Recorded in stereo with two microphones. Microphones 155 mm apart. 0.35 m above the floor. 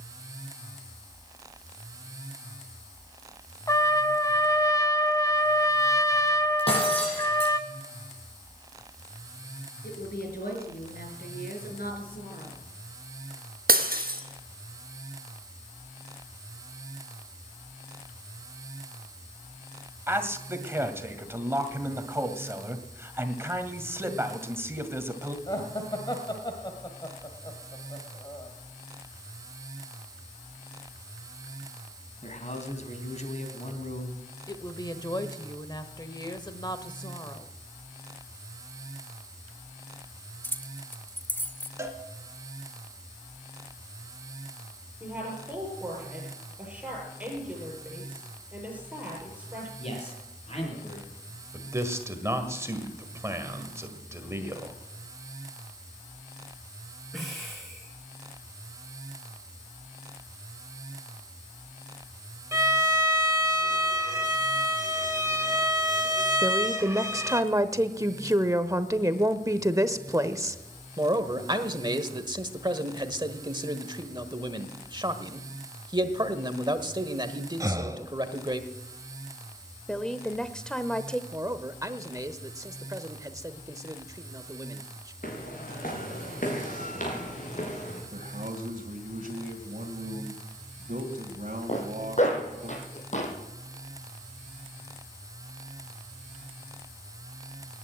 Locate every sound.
3.7 s a trumpet: 20° left (ahead or behind), 0.8 m
6.6 s breaking glass: 40° left (ahead or behind), 7 m
9.8 s a woman speaking: 80° left, 5.5 m
13.7 s breaking glass: 75° right (ahead or behind), 2 m
20.1 s a man speaking: 15° right (ahead or behind), 1.8 m
25.5 s laughter: 30° left (ahead or behind), 1.9 m
32.2 s a man speaking: 50° left (ahead or behind), 2.5 m
34.5 s a woman speaking: 30° left (ahead or behind), 1.1 m
40.4 s keys jangling: 15° left (ahead or behind), 1.0 m
41.8 s a cowbell: 20° right (ahead or behind), 2 m
45.0 s a woman speaking: 10° right (ahead or behind), 7 m
49.8 s a man speaking: 40° left (ahead or behind), 9 m
51.5 s a man speaking: 20° right (ahead or behind), 1.8 m
57.1 s breathing: centre (ahead or behind), 4.5 m
62.5 s a violin: 20° right (ahead or behind), 1.7 m
66.4 s a woman speaking: 20° right (ahead or behind), 0.9 m
71.0 s a man speaking: 30° right (ahead or behind), 1.2 m
77.6 s breathing: 20° right (ahead or behind), 1.1 m
79.9 s a woman speaking: 5° left (ahead or behind), 0.9 m
81.3 s a man speaking: 20° right (ahead or behind), 0.9 m
85.2 s footsteps: 65° left (ahead or behind), 6.5 m; by 88.0 s 50° left (ahead or behind), 6 m
88.1 s a man speaking: 55° right (ahead or behind), 2 m
91.7 s a zipper: 50° left (ahead or behind), 3.5 m